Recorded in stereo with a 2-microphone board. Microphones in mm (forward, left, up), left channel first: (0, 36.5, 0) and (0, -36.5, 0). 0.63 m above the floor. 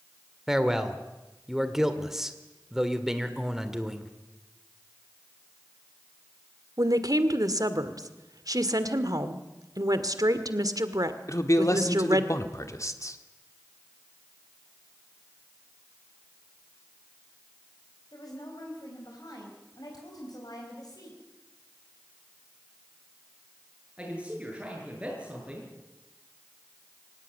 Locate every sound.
0.5 s a man speaking: 5° right (ahead or behind), 1.8 m
6.8 s a woman speaking: 60° right (ahead or behind), 1.7 m
11.3 s a man speaking: 45° left (ahead or behind), 1.8 m
18.1 s a woman speaking: 65° left (ahead or behind), 4.5 m
24.0 s a man speaking: 20° right (ahead or behind), 8.5 m